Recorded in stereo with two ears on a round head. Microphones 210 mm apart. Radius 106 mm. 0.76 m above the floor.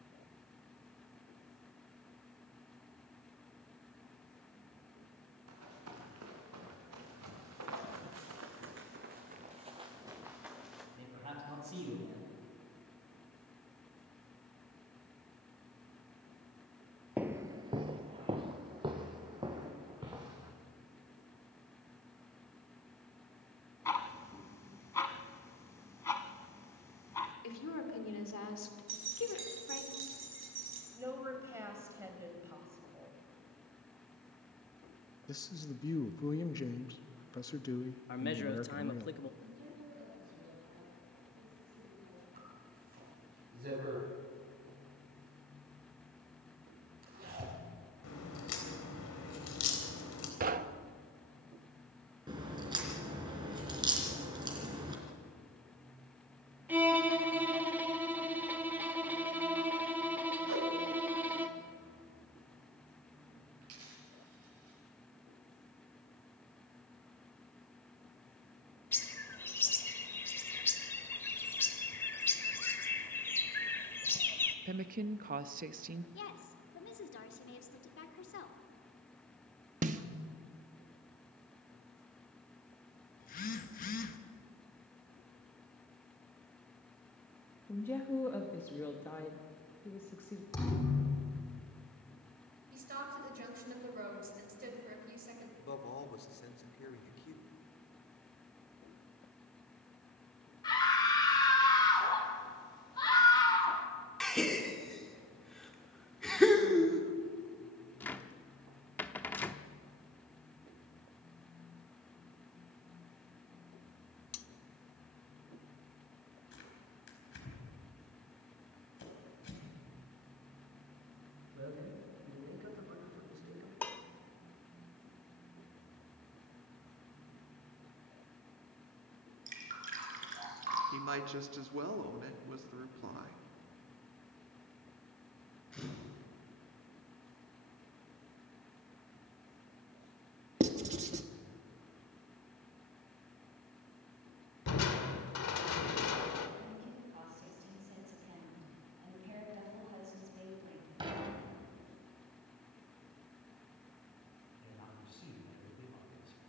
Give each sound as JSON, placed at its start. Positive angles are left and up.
{"t": 5.5, "sound": "running footsteps", "side_deg": -65, "distance_m": 6.0}
{"t": 11.0, "sound": "a man speaking", "side_deg": -25, "distance_m": 5.0}
{"t": 17.2, "sound": "footsteps", "side_deg": -5, "distance_m": 0.9}
{"t": 23.9, "sound": "ticking", "side_deg": 10, "distance_m": 1.2}
{"t": 27.4, "sound": "a woman speaking", "side_deg": 60, "distance_m": 3.0}
{"t": 28.9, "sound": "keys jangling", "side_deg": -60, "distance_m": 5.0}
{"t": 30.9, "sound": "a woman speaking", "side_deg": -10, "distance_m": 3.5}
{"t": 35.3, "sound": "a man speaking", "side_deg": 15, "distance_m": 0.6}
{"t": 38.1, "sound": "a man speaking", "side_deg": 45, "distance_m": 0.9}
{"t": 39.4, "sound": "a woman speaking", "side_deg": -65, "distance_m": 8.0}
{"t": 42.3, "sound": "a zipper", "side_deg": -40, "distance_m": 5.5}
{"t": 48.0, "sound": "a crack", "side_deg": 70, "distance_m": 4.0}
{"t": 50.4, "sound": "knocking", "side_deg": -35, "distance_m": 0.6}
{"t": 52.3, "sound": "a crack", "side_deg": -20, "distance_m": 4.0}
{"t": 56.7, "sound": "a violin", "side_deg": -10, "distance_m": 1.1}
{"t": 60.5, "sound": "a whoosh", "side_deg": -60, "distance_m": 1.9}
{"t": 63.6, "sound": "a dropped coin", "side_deg": -70, "distance_m": 7.5}
{"t": 68.9, "sound": "a bird", "side_deg": 10, "distance_m": 0.9}
{"t": 74.7, "sound": "a woman speaking", "side_deg": -35, "distance_m": 0.5}
{"t": 76.1, "sound": "a woman speaking", "side_deg": 55, "distance_m": 2.0}
{"t": 79.8, "sound": "a snare drum", "side_deg": -30, "distance_m": 1.0}
{"t": 83.2, "sound": "a phone buzzing", "side_deg": 35, "distance_m": 1.1}
{"t": 87.7, "sound": "a woman speaking", "side_deg": 10, "distance_m": 1.3}
{"t": 90.5, "sound": "a thud", "side_deg": 15, "distance_m": 6.0}
{"t": 92.7, "sound": "a woman speaking", "side_deg": -40, "distance_m": 4.0}
{"t": 95.6, "sound": "a man speaking", "side_deg": 45, "distance_m": 1.7}
{"t": 100.6, "sound": "a scream", "side_deg": 20, "distance_m": 2.5}
{"t": 104.2, "sound": "a gasp", "side_deg": 0, "distance_m": 2.0}
{"t": 108.0, "sound": "a cupboard door", "side_deg": 10, "distance_m": 0.9}
{"t": 114.3, "sound": "cutlery clinking", "side_deg": 80, "distance_m": 0.7}
{"t": 116.5, "sound": "tearing paper", "side_deg": 55, "distance_m": 4.5}
{"t": 121.5, "sound": "a man speaking", "side_deg": -60, "distance_m": 3.5}
{"t": 123.8, "sound": "dishes clattering", "side_deg": 5, "distance_m": 0.8}
{"t": 129.5, "sound": "dripping", "side_deg": -35, "distance_m": 3.5}
{"t": 130.9, "sound": "a woman speaking", "side_deg": -55, "distance_m": 1.4}
{"t": 135.7, "sound": "a camera shutter", "side_deg": 5, "distance_m": 5.0}
{"t": 140.6, "sound": "writing", "side_deg": -30, "distance_m": 0.9}
{"t": 144.7, "sound": "crushing", "side_deg": 75, "distance_m": 2.0}
{"t": 146.6, "sound": "a woman speaking", "side_deg": -25, "distance_m": 6.0}
{"t": 151.0, "sound": "dishes clattering", "side_deg": -20, "distance_m": 3.0}
{"t": 154.6, "sound": "a man speaking", "side_deg": 20, "distance_m": 5.0}